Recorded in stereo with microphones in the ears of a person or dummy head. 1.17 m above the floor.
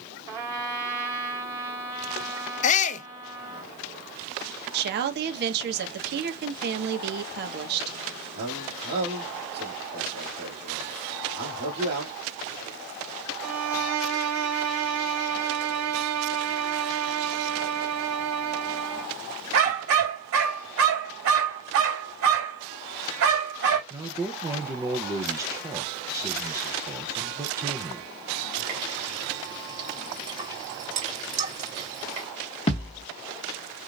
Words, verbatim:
Hey! Shall the adventures of the Peterkin family be published? Um, hello. I'll help you out. I don't mind an old lady's talk, said Missus Thornton, but tell me.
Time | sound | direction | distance
0.3 | a trumpet | 20° right (ahead or behind) | 3 m
2.6 | a shout | 40° left (ahead or behind) | 0.6 m
4.7 | a woman speaking | 55° right (ahead or behind) | 1.5 m
8.3 | a man speaking | 35° right (ahead or behind) | 2.5 m
13.4 | a violin | 80° right | 1.0 m
19.5 | a dog barking | 60° right (ahead or behind) | 2 m
23.9 | a man speaking | 15° right (ahead or behind) | 0.8 m
28.5 | a running tap | 25° right (ahead or behind) | 3.5 m
32.7 | a thud | 25° left (ahead or behind) | 0.9 m